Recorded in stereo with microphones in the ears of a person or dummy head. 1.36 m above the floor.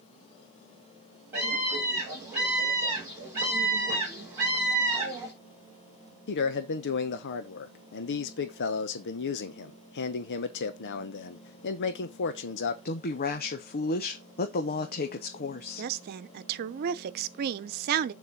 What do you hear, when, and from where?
1.3 s a scream: 20° right (ahead or behind), 3.5 m
6.3 s a man speaking: 55° left (ahead or behind), 0.8 m
12.8 s a woman speaking: 45° left (ahead or behind), 0.8 m
15.8 s a woman speaking: 45° right (ahead or behind), 0.7 m